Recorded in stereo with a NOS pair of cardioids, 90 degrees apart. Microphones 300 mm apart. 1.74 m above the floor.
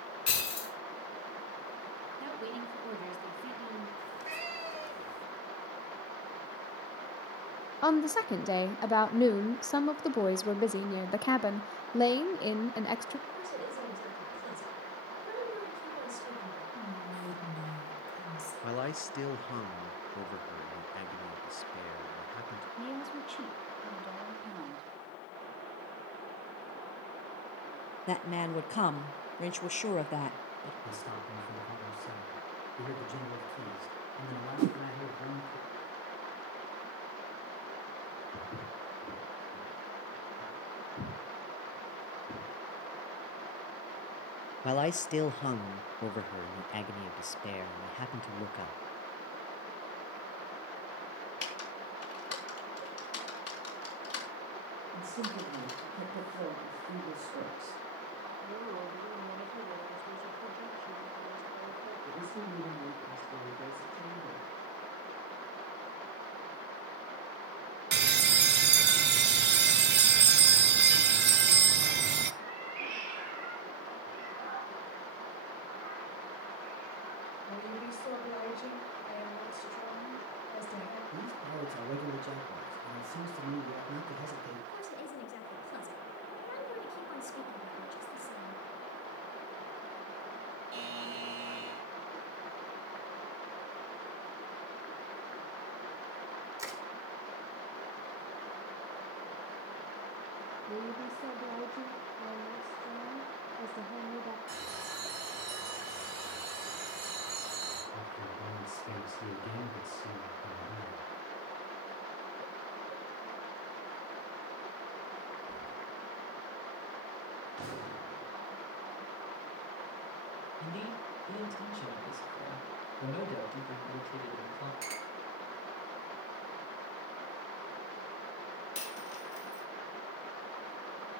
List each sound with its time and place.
0.3 s breaking glass: 60° left, 3 m
2.1 s a woman speaking: 45° right, 3 m
4.0 s a cat meowing: 25° right, 3 m
7.8 s a woman speaking: 15° left, 0.5 m
13.3 s a woman speaking: 45° right, 8 m
16.7 s whispering: 45° left, 5 m
18.6 s a man speaking: 45° left, 0.8 m
22.8 s a woman speaking: straight ahead, 2.5 m
28.1 s a woman speaking: 25° left, 0.8 m
30.8 s a man speaking: 45° left, 4.5 m
34.6 s a whoosh: 65° right, 0.5 m
38.3 s footsteps: 40° left, 7.5 m
44.6 s a man speaking: 25° left, 0.5 m
51.4 s typing on a keyboard: 55° left, 4 m
54.9 s a woman speaking: 70° right, 2.5 m
58.5 s a woman speaking: 50° right, 2.5 m
62.0 s a woman speaking: 20° right, 3.5 m
67.9 s a bell: 35° right, 0.7 m
72.4 s a cat meowing: 65° right, 8.5 m
77.5 s a woman speaking: 30° left, 7 m
81.1 s a man speaking: 55° right, 6.5 m
84.7 s a woman speaking: 50° left, 3.5 m
90.7 s a buzzer: 50° right, 2.5 m
96.6 s crushing: 10° right, 3.5 m
100.7 s a woman speaking: 20° right, 1.4 m
104.5 s a bell: 65° right, 7.5 m
107.9 s a man speaking: 55° left, 4 m
115.5 s keys jangling: 35° right, 2 m
117.6 s an explosion: 55° right, 9.5 m
120.6 s a man speaking: 50° left, 5.5 m
124.8 s a clink: 60° right, 2.5 m
128.8 s a dropped coin: 25° left, 3 m